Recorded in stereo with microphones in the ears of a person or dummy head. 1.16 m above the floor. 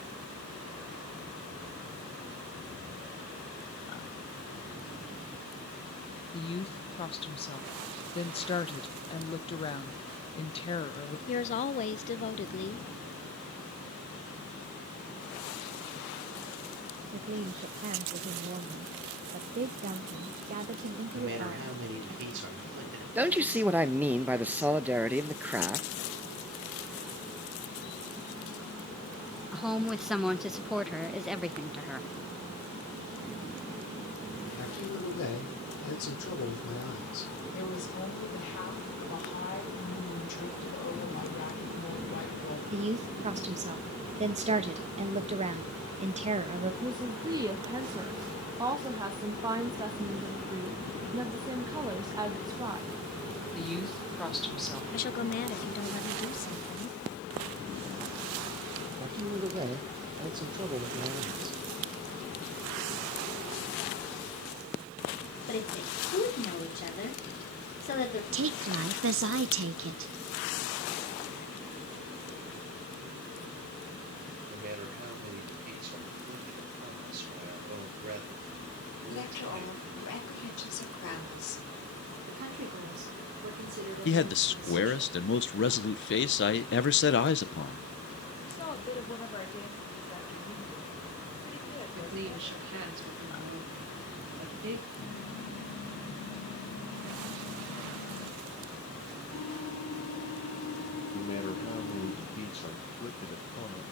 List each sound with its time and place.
6.3 s a woman speaking: 30° left (ahead or behind), 0.7 m
11.3 s a woman speaking: 40° left (ahead or behind), 0.6 m
17.1 s a woman speaking: 35° right (ahead or behind), 0.6 m
21.1 s a man speaking: 65° right (ahead or behind), 3.5 m
23.1 s a man speaking: 10° right (ahead or behind), 0.7 m
29.5 s a woman speaking: centre (ahead or behind), 0.8 m
34.6 s a man speaking: 70° left (ahead or behind), 4.5 m
37.5 s a woman speaking: 55° left (ahead or behind), 6.5 m
42.7 s a woman speaking: 30° right (ahead or behind), 1.0 m
46.8 s a woman speaking: 15° right (ahead or behind), 1.0 m
53.5 s a woman speaking: centre (ahead or behind), 2.5 m
54.9 s a woman speaking: 45° left (ahead or behind), 0.6 m
59.0 s a man speaking: 20° right (ahead or behind), 1.4 m
65.5 s a woman speaking: 45° left (ahead or behind), 3.5 m
68.3 s a woman speaking: 60° right (ahead or behind), 0.9 m
74.5 s a man speaking: 50° right (ahead or behind), 4 m
79.1 s a woman speaking: 75° left (ahead or behind), 5.5 m
82.3 s a woman speaking: 50° right (ahead or behind), 2.5 m
84.0 s a man speaking: 50° left (ahead or behind), 0.9 m
88.4 s a woman speaking: 30° left (ahead or behind), 2 m
91.9 s a woman speaking: 65° right (ahead or behind), 3 m
95.0 s typing on a keyboard: 85° left, 7 m
101.1 s a man speaking: 30° left (ahead or behind), 1.0 m